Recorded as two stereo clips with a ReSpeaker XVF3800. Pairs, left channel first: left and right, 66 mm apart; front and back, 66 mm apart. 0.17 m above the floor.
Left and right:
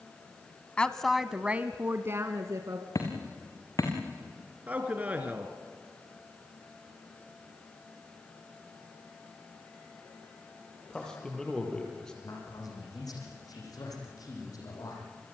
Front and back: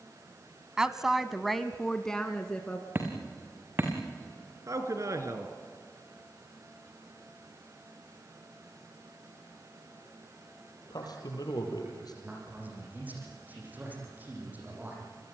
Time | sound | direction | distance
0.8 | a woman speaking | 120° left | 1.0 m
3.0 | hammering | 120° left | 5 m
4.7 | a man speaking | 155° right | 2.5 m
10.9 | a man speaking | 10° left | 6 m
12.2 | a man speaking | 115° left | 9 m